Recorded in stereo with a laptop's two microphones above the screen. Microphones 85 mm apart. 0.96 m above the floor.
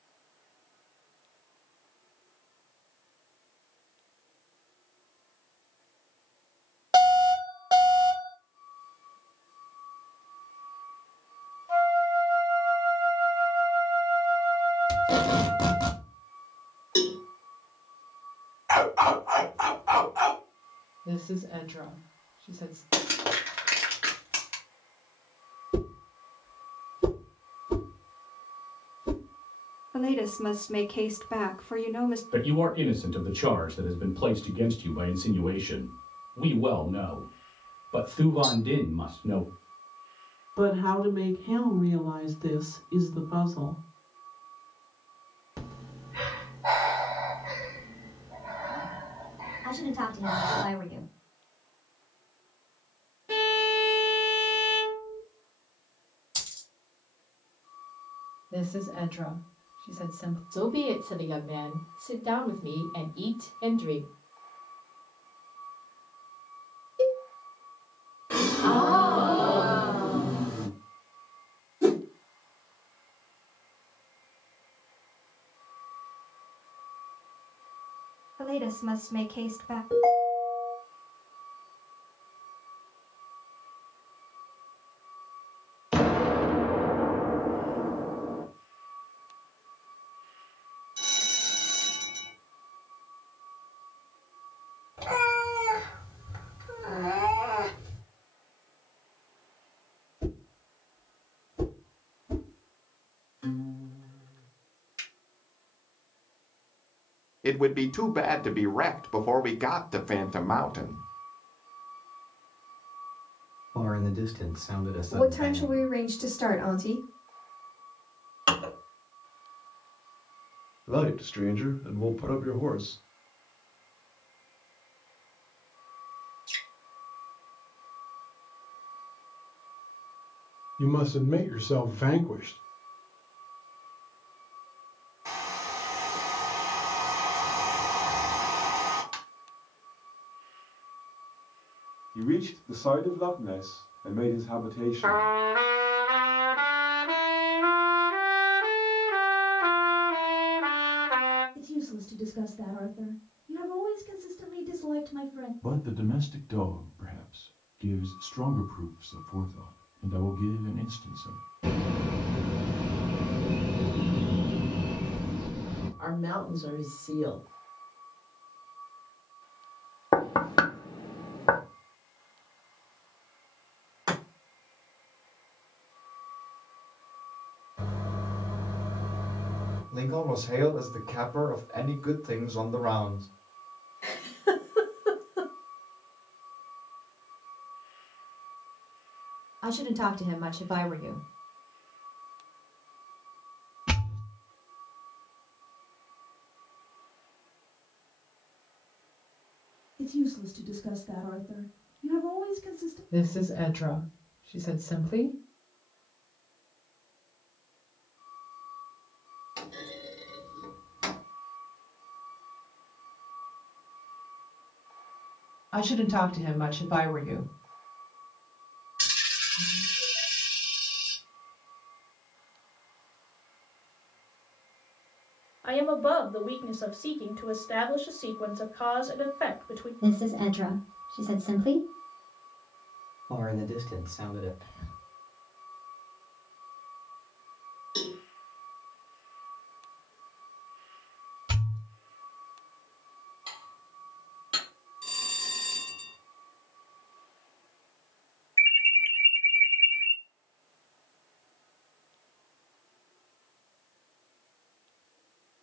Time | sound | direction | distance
6.9 | an alarm | 55° right (ahead or behind) | 0.8 m
11.7 | a flute | 35° right (ahead or behind) | 0.7 m
14.9 | tape being pulled | 55° left (ahead or behind) | 0.6 m
16.9 | a cowbell | 35° left (ahead or behind) | 0.5 m
18.7 | a dog barking | 40° right (ahead or behind) | 1.5 m
21.1 | a woman speaking | 70° right (ahead or behind) | 1.0 m
22.9 | crushing | 25° right (ahead or behind) | 0.9 m
25.7 | a whoosh | 70° right (ahead or behind) | 1.2 m
29.9 | a woman speaking | 15° left (ahead or behind) | 0.6 m
32.3 | a man speaking | 70° right (ahead or behind) | 1.2 m
38.4 | tapping | 50° right (ahead or behind) | 1.5 m
40.6 | a woman speaking | 55° right (ahead or behind) | 1.4 m
45.6 | breathing | 40° right (ahead or behind) | 0.9 m
49.6 | a woman speaking | 35° right (ahead or behind) | 1.6 m
53.3 | a violin | 30° right (ahead or behind) | 0.9 m
56.4 | a dropped coin | 70° right (ahead or behind) | 1.3 m
58.5 | a woman speaking | 15° right (ahead or behind) | 1.0 m
60.5 | a woman speaking | 70° right (ahead or behind) | 1.0 m
67.0 | a cowbell | 70° right (ahead or behind) | 1.1 m
68.3 | a gasp | 25° left (ahead or behind) | 0.9 m
71.8 | a whoosh | 35° right (ahead or behind) | 1.0 m
78.4 | a woman speaking | 25° right (ahead or behind) | 0.9 m
79.9 | a ringtone | 35° right (ahead or behind) | 1.5 m
85.9 | an explosion | 10° right (ahead or behind) | 0.6 m
91.0 | a bell | 60° right (ahead or behind) | 1.3 m
95.0 | a cat meowing | 50° right (ahead or behind) | 1.5 m
100.2 | a whoosh | 45° right (ahead or behind) | 1.5 m
103.4 | a guitar | 30° right (ahead or behind) | 1.5 m
105.0 | a finger snap | 40° right (ahead or behind) | 1.1 m
107.4 | a man speaking | 10° left (ahead or behind) | 0.5 m
113.7 | a man speaking | 55° right (ahead or behind) | 1.4 m
115.1 | a woman speaking | 40° left (ahead or behind) | 0.9 m
118.5 | dishes clattering | 70° right (ahead or behind) | 0.9 m
120.9 | a man speaking | 10° left (ahead or behind) | 0.8 m
126.5 | dripping | 65° right (ahead or behind) | 1.1 m
130.8 | a man speaking | 30° left (ahead or behind) | 0.7 m
135.2 | a hair dryer | 35° right (ahead or behind) | 0.7 m
139.1 | a ringtone | 65° right (ahead or behind) | 0.9 m
142.2 | a man speaking | 35° left (ahead or behind) | 1.0 m
145.0 | a trumpet | 50° right (ahead or behind) | 0.6 m
151.6 | a woman speaking | 55° right (ahead or behind) | 1.2 m
155.6 | a man speaking | 45° right (ahead or behind) | 1.6 m
161.6 | a bird | 55° right (ahead or behind) | 1.0 m
166.0 | a woman speaking | 40° right (ahead or behind) | 1.5 m
170.1 | knocking | 55° left (ahead or behind) | 0.6 m
174.1 | chopping | 55° right (ahead or behind) | 1.2 m
177.8 | a microwave | 40° right (ahead or behind) | 1.5 m
179.9 | a man speaking | 45° right (ahead or behind) | 1.4 m
184.0 | a giggle | 30° left (ahead or behind) | 0.6 m
189.6 | a woman speaking | 45° right (ahead or behind) | 0.7 m
193.9 | a pop | 10° right (ahead or behind) | 0.7 m
200.0 | a woman speaking | 25° right (ahead or behind) | 1.5 m
203.1 | a woman speaking | 30° left (ahead or behind) | 0.8 m
209.6 | a clunk | 55° right (ahead or behind) | 1.1 m
215.7 | a woman speaking | 15° left (ahead or behind) | 1.3 m
219.0 | a dropped coin | 20° right (ahead or behind) | 0.7 m
225.6 | a woman speaking | 25° left (ahead or behind) | 0.9 m
230.0 | a woman speaking | 55° right (ahead or behind) | 0.9 m
233.3 | a man speaking | 30° right (ahead or behind) | 1.0 m
234.6 | whispering | 45° left (ahead or behind) | 0.7 m
237.9 | a cowbell | 60° left (ahead or behind) | 0.7 m
241.5 | a pop | 70° right (ahead or behind) | 1.0 m
243.5 | dishes clattering | 75° right (ahead or behind) | 0.8 m
245.0 | a bell | 10° left (ahead or behind) | 0.8 m
248.6 | an alarm | 45° left (ahead or behind) | 0.6 m